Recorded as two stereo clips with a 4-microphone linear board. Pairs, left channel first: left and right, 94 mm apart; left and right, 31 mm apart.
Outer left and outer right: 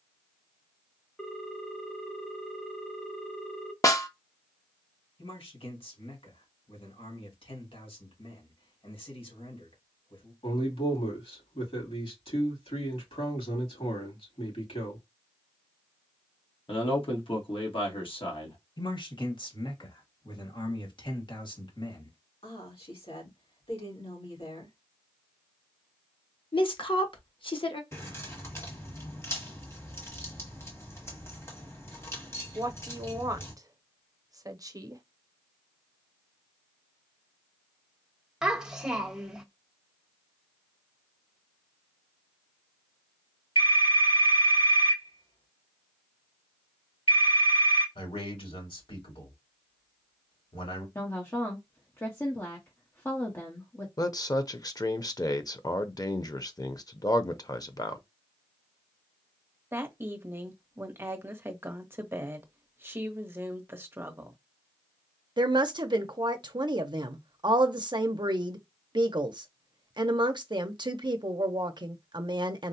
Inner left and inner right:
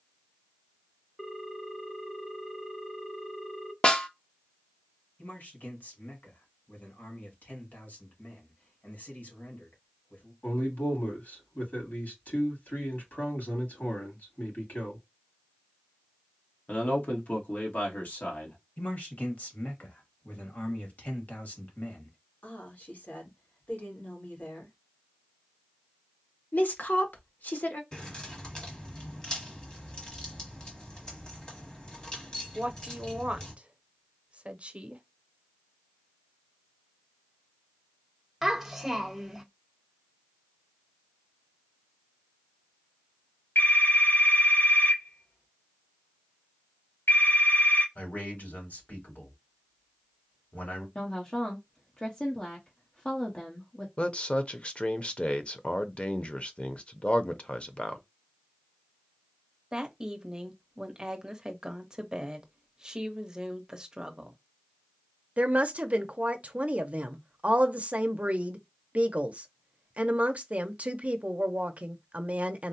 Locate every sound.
1.2 s a ringtone: 10° left (ahead or behind), 0.5 m
3.8 s a snare drum: 35° left (ahead or behind), 0.5 m
5.2 s a man speaking: 70° left (ahead or behind), 1.7 m
10.4 s a man speaking: 80° left, 2.5 m
16.7 s a man speaking: 65° left (ahead or behind), 1.2 m
18.8 s a man speaking: 55° left (ahead or behind), 1.5 m
22.4 s a woman speaking: 80° left, 1.8 m
26.5 s a woman speaking: 65° left (ahead or behind), 0.9 m
27.9 s keys jangling: 25° left (ahead or behind), 1.2 m
32.5 s a woman speaking: 40° right (ahead or behind), 0.6 m
38.4 s a child speaking: 5° right (ahead or behind), 1.0 m
43.5 s a phone ringing: 80° left, 2.5 m
48.0 s a man speaking: 80° left, 2.5 m
51.0 s a woman speaking: 30° left (ahead or behind), 0.9 m
54.0 s a man speaking: 40° left (ahead or behind), 0.5 m
59.7 s a woman speaking: 25° right (ahead or behind), 0.8 m
65.4 s a woman speaking: 50° right (ahead or behind), 0.5 m